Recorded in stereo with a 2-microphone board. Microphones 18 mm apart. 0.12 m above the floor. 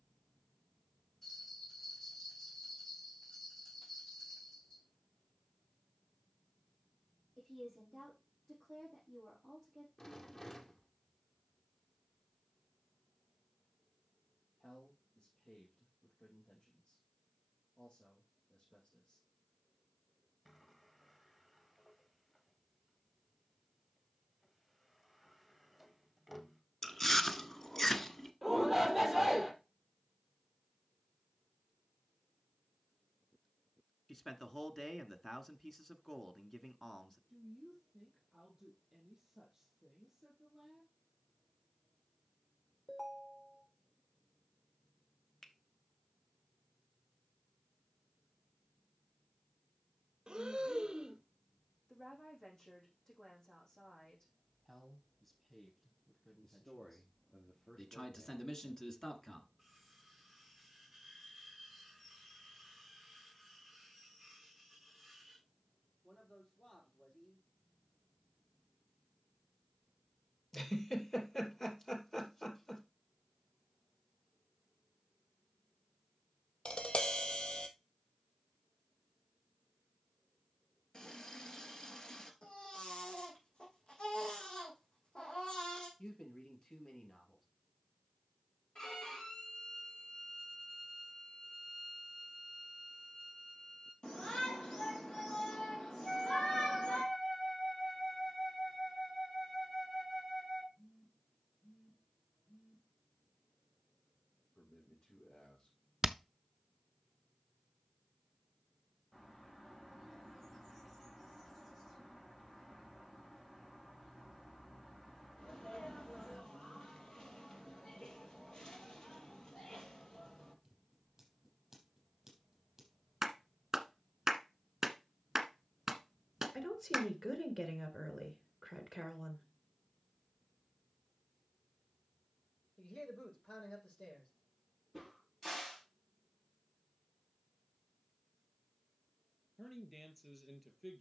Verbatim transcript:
If he is in doubt, declare that you are altogether... Hell is paved with good intentions. Also, asbestos. She spent the whole day and the thousand pieces of gold in giving alms. Do you think I'll do any such thing, said the lad? The rabbi ventured to glance outside. Hell is paved with good intentions. Story of the first they tried to send a mission to stop Khan. One of those swabs, was he? You've been reading too many novels. Permit me to ask. I don't see any good in getting up early, cried Carolyn. You can hear the boots pounding up the stairs. Turning dances into figures.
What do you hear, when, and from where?
1.2 s a bell: 30° left (ahead or behind), 5.5 m
7.4 s a woman speaking: 25° left (ahead or behind), 6.5 m
10.0 s a rattle: 30° left (ahead or behind), 1.7 m
14.6 s a man speaking: 70° left (ahead or behind), 4 m
20.4 s a sliding door: 10° left (ahead or behind), 1.5 m
26.8 s chewing: 25° left (ahead or behind), 1.0 m
28.4 s a shout: centre (ahead or behind), 4 m
34.1 s a man speaking: 20° left (ahead or behind), 1.1 m
37.3 s a woman speaking: 25° right (ahead or behind), 4.5 m
42.9 s a ringtone: 25° left (ahead or behind), 1.9 m
45.4 s a finger snap: 30° left (ahead or behind), 1.1 m
50.3 s breathing: 55° right (ahead or behind), 0.7 m
51.9 s a woman speaking: 30° left (ahead or behind), 5.5 m
54.6 s a man speaking: 15° left (ahead or behind), 2.5 m
56.4 s a man speaking: 45° left (ahead or behind), 2 m
57.8 s a man speaking: 35° left (ahead or behind), 1.8 m
59.6 s cutlery clinking: 5° left (ahead or behind), 5.5 m
66.0 s a man speaking: 55° left (ahead or behind), 4 m
70.5 s a giggle: 30° left (ahead or behind), 3 m
76.7 s tapping: 70° left (ahead or behind), 1.2 m
80.9 s a running tap: 45° left (ahead or behind), 1.7 m
82.4 s a baby crying: 65° left (ahead or behind), 4 m
86.0 s a man speaking: 60° left (ahead or behind), 3.5 m
88.8 s a violin: 45° left (ahead or behind), 6 m
94.0 s a shout: 60° left (ahead or behind), 4.5 m
96.0 s a flute: 20° left (ahead or behind), 7 m
100.8 s a phone buzzing: 10° left (ahead or behind), 6 m
104.5 s a man speaking: 55° left (ahead or behind), 5.5 m
106.0 s hammering: 25° right (ahead or behind), 0.6 m
109.1 s a bird: 25° left (ahead or behind), 6.5 m
115.4 s a sneeze: 55° left (ahead or behind), 3.5 m
120.7 s scissors: 15° right (ahead or behind), 5 m
123.2 s a clap: 20° right (ahead or behind), 1.4 m
126.5 s a woman speaking: 15° left (ahead or behind), 1.7 m
132.8 s a man speaking: 75° left (ahead or behind), 6 m
134.9 s a crack: 20° left (ahead or behind), 6.5 m
139.6 s a man speaking: 5° left (ahead or behind), 2.5 m